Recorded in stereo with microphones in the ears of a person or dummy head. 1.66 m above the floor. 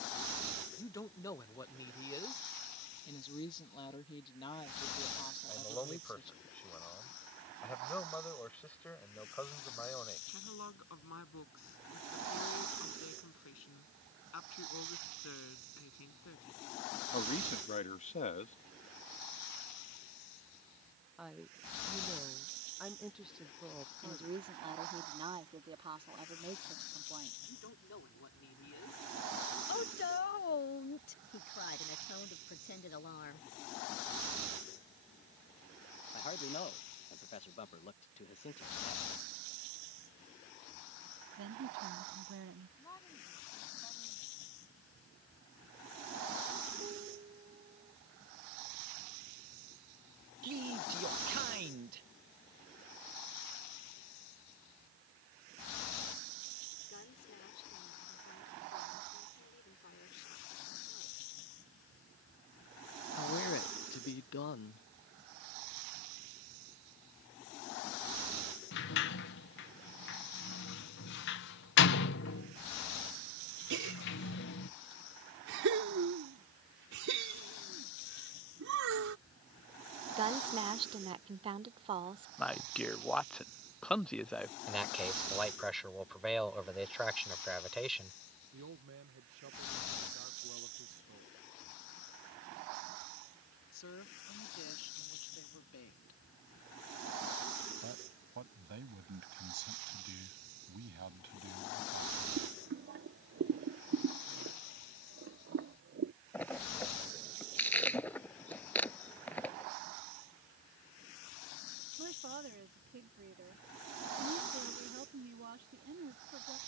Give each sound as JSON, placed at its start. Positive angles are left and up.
{"t": 0.8, "sound": "a man speaking", "side_deg": 20}
{"t": 3.1, "sound": "a woman speaking", "side_deg": 30}
{"t": 5.5, "sound": "a man speaking", "side_deg": 10}
{"t": 10.3, "sound": "a woman speaking", "side_deg": 85}
{"t": 17.1, "sound": "a man speaking", "side_deg": 40}
{"t": 21.2, "sound": "a woman speaking", "side_deg": -5}
{"t": 24.0, "sound": "a woman speaking", "side_deg": -25}
{"t": 27.4, "sound": "a man speaking", "side_deg": 70}
{"t": 29.7, "sound": "a woman speaking", "side_deg": 55}
{"t": 36.1, "sound": "a man speaking", "side_deg": 35}
{"t": 41.4, "sound": "a woman speaking", "side_deg": -55}
{"t": 42.8, "sound": "a woman speaking", "side_deg": 20}
{"t": 46.8, "sound": "a piano", "side_deg": -35}
{"t": 50.4, "sound": "a man speaking", "side_deg": -55}
{"t": 56.9, "sound": "a woman speaking", "side_deg": 65}
{"t": 63.2, "sound": "a man speaking", "side_deg": 55}
{"t": 68.7, "sound": "a sliding door", "side_deg": 65}
{"t": 73.7, "sound": "a gasp", "side_deg": -75}
{"t": 80.2, "sound": "a woman speaking", "side_deg": -30}
{"t": 82.4, "sound": "a man speaking", "side_deg": 5}
{"t": 84.7, "sound": "a man speaking", "side_deg": 0}
{"t": 88.5, "sound": "a man speaking", "side_deg": -75}
{"t": 93.7, "sound": "a woman speaking", "side_deg": 85}
{"t": 97.8, "sound": "a man speaking", "side_deg": -65}
{"t": 102.4, "sound": "boiling", "side_deg": -50}
{"t": 106.3, "sound": "a splash", "side_deg": 10}
{"t": 112.0, "sound": "a woman speaking", "side_deg": -55}